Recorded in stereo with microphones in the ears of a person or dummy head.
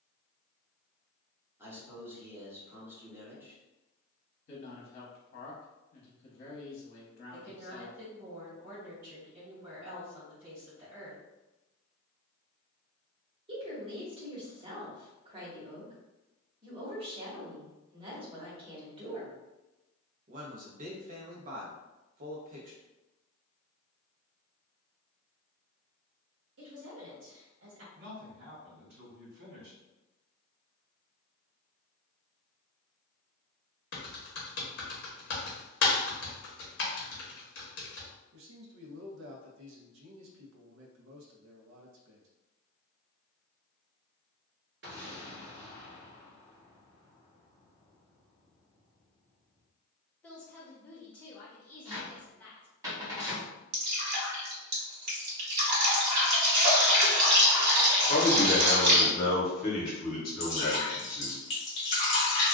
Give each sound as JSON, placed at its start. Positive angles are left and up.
{"t": 1.6, "sound": "a man speaking", "side_deg": -15, "distance_m": 0.7}
{"t": 4.5, "sound": "a man speaking", "side_deg": 60, "distance_m": 0.8}
{"t": 7.3, "sound": "a woman speaking", "side_deg": -35, "distance_m": 1.5}
{"t": 13.5, "sound": "a woman speaking", "side_deg": -30, "distance_m": 1.2}
{"t": 20.3, "sound": "a man speaking", "side_deg": -45, "distance_m": 0.7}
{"t": 26.6, "sound": "a woman speaking", "side_deg": -70, "distance_m": 1.2}
{"t": 27.9, "sound": "a man speaking", "side_deg": -70, "distance_m": 1.4}
{"t": 33.9, "sound": "typing on a keyboard", "side_deg": 60, "distance_m": 0.8}
{"t": 38.3, "sound": "a man speaking", "side_deg": -75, "distance_m": 0.6}
{"t": 44.8, "sound": "an explosion", "side_deg": -60, "distance_m": 0.9}
{"t": 50.2, "sound": "a woman speaking", "side_deg": 10, "distance_m": 1.0}
{"t": 51.9, "sound": "a cupboard door", "side_deg": -20, "distance_m": 1.3}
{"t": 53.7, "sound": "dripping", "side_deg": -60, "distance_m": 1.2}
{"t": 58.1, "sound": "a man speaking", "side_deg": 40, "distance_m": 1.0}
{"t": 60.4, "sound": "dripping", "side_deg": 40, "distance_m": 1.1}